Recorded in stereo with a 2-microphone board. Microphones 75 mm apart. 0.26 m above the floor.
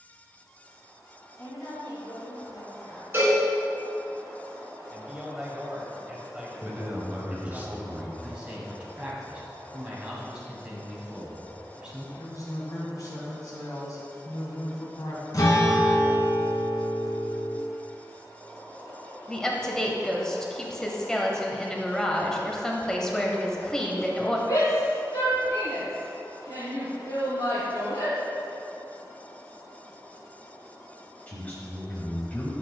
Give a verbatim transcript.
I see. But to practice, when my house was continually full. Acceptance and agreement say also feel free for practice. The up-to-date ghost keeps his skeleton in a garage or someplace where it is cleaned and or- Mister Penis! Can you fill my toilet? To explore in the future?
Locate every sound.
1.4 s a woman speaking: 40° left (ahead or behind), 2 m; by 3.0 s 55° left (ahead or behind), 2 m
3.1 s a cowbell: 30° right (ahead or behind), 2.5 m
4.9 s a man speaking: 20° right (ahead or behind), 1.3 m
6.6 s a man speaking: 25° right (ahead or behind), 1.1 m
8.2 s a man speaking: 15° right (ahead or behind), 1.8 m
12.2 s a woman speaking: 50° left (ahead or behind), 2.0 m
15.3 s a guitar: 50° left (ahead or behind), 1.7 m
19.3 s a woman speaking: 10° left (ahead or behind), 0.9 m
24.5 s a shout: 50° left (ahead or behind), 2.5 m
31.3 s a man speaking: 20° left (ahead or behind), 1.1 m